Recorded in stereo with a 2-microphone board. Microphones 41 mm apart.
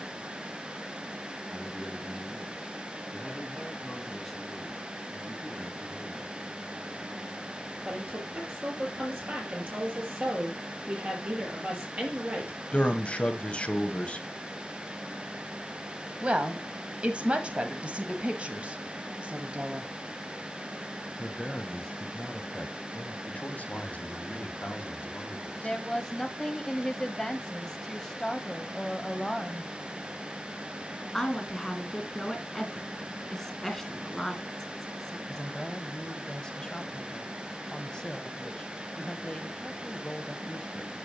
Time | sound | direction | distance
1.5 | a man speaking | 10° left (ahead or behind) | 2.5 m
7.8 | a woman speaking | 35° right (ahead or behind) | 5.5 m
12.7 | a man speaking | 30° left (ahead or behind) | 1.3 m
16.2 | a woman speaking | 30° right (ahead or behind) | 1.4 m
21.2 | a man speaking | 15° left (ahead or behind) | 1.2 m
23.3 | a man speaking | 35° left (ahead or behind) | 1.8 m
25.6 | a woman speaking | 10° left (ahead or behind) | 1.1 m
31.1 | a woman speaking | 5° left (ahead or behind) | 3 m
35.3 | a woman speaking | 15° left (ahead or behind) | 1.3 m